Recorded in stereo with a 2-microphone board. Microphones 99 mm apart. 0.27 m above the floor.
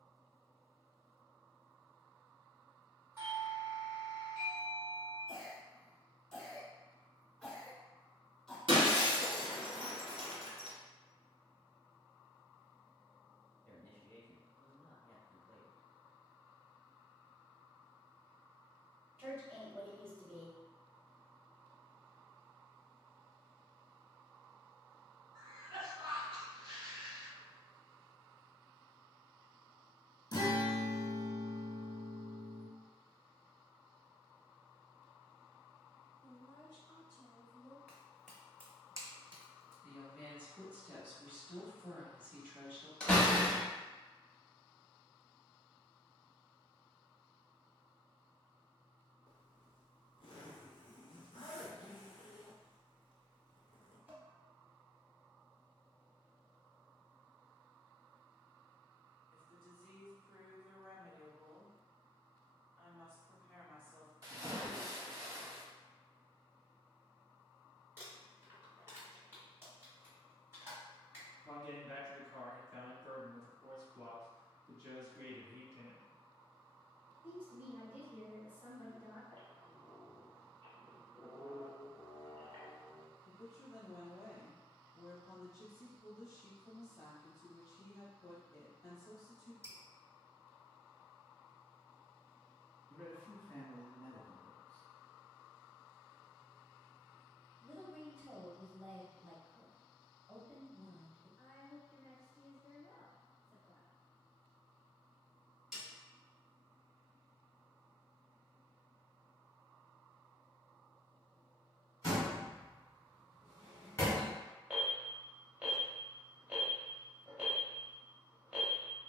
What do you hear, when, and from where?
3.2 s a doorbell: 20° right (ahead or behind), 1.6 m
5.3 s a cough: 5° left (ahead or behind), 1.3 m
8.7 s breaking glass: 65° right (ahead or behind), 0.8 m
13.7 s a man speaking: 20° left (ahead or behind), 0.9 m
19.2 s a woman speaking: 25° right (ahead or behind), 1.2 m
25.4 s a cough: 40° right (ahead or behind), 1.5 m
30.3 s a guitar: 45° left (ahead or behind), 0.5 m
36.2 s a woman speaking: 20° left (ahead or behind), 1.5 m
37.9 s footsteps: 10° left (ahead or behind), 0.9 m; by 39.7 s 70° right (ahead or behind), 0.7 m
39.8 s a woman speaking: 15° right (ahead or behind), 1.1 m
43.0 s a door slam: 10° left (ahead or behind), 1.0 m
49.3 s a zipper: 60° left (ahead or behind), 0.7 m
54.1 s dishes clattering: 20° right (ahead or behind), 1.0 m
59.3 s a woman speaking: 20° right (ahead or behind), 1.7 m
64.2 s a splash: 40° right (ahead or behind), 0.7 m
68.0 s crumpling: 25° right (ahead or behind), 1.2 m
71.4 s a man speaking: 30° right (ahead or behind), 1.8 m
77.2 s a woman speaking: 20° right (ahead or behind), 0.9 m
79.3 s a squeak: 60° right (ahead or behind), 0.8 m
83.2 s a woman speaking: 35° left (ahead or behind), 1.1 m
89.6 s dripping: 25° right (ahead or behind), 0.5 m
92.9 s a man speaking: 20° left (ahead or behind), 1.1 m
97.6 s a woman speaking: 10° right (ahead or behind), 1.0 m
101.4 s a woman speaking: 5° right (ahead or behind), 1.3 m
105.7 s a snare drum: centre (ahead or behind), 1.4 m
112.0 s a door slam: 35° left (ahead or behind), 1.2 m
114.7 s an alarm: 15° right (ahead or behind), 1.0 m